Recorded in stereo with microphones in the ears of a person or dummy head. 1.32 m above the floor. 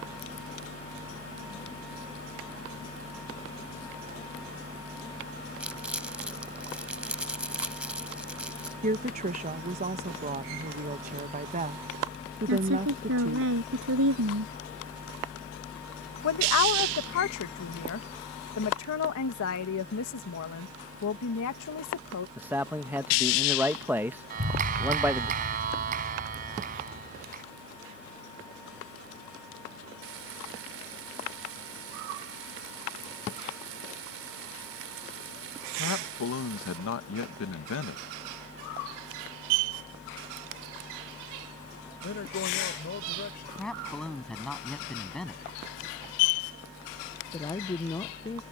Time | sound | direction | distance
5.6 | crumpling | 5° right (ahead or behind) | ?
8.8 | a woman speaking | 35° right (ahead or behind) | ?
12.5 | a woman speaking | 65° right (ahead or behind) | ?
16.2 | a woman speaking | 65° left (ahead or behind) | ?
22.4 | a man speaking | 10° right (ahead or behind) | ?
24.3 | a clap | 45° right (ahead or behind) | ?
30.0 | frying | 75° right (ahead or behind) | ?
35.8 | a man speaking | 75° left (ahead or behind) | ?
42.0 | a man speaking | 55° left (ahead or behind) | ?
43.6 | a man speaking | centre (ahead or behind) | ?
47.3 | a woman speaking | 20° left (ahead or behind) | ?